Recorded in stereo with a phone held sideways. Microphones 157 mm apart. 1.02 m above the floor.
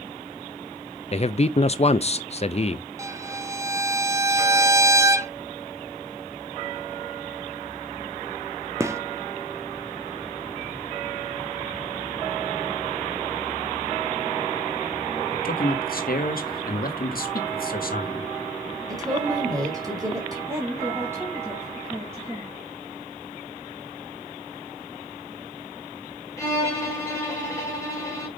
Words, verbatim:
"They have beaten us once," said he. I took him up the stairs and left him to speak with Sir Simon. I told my maid to give it to them the alternative, according to him.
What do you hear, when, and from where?
1.1 s a man speaking: 45° left (ahead or behind), 0.5 m
3.0 s a violin: 20° right (ahead or behind), 0.8 m
8.8 s a gunshot: 20° right (ahead or behind), 0.8 m
15.3 s a man speaking: 70° left (ahead or behind), 1.4 m
18.9 s a woman speaking: 25° right (ahead or behind), 1.7 m
20.5 s a woman speaking: 15° right (ahead or behind), 1.6 m
26.4 s a violin: 20° left (ahead or behind), 2.5 m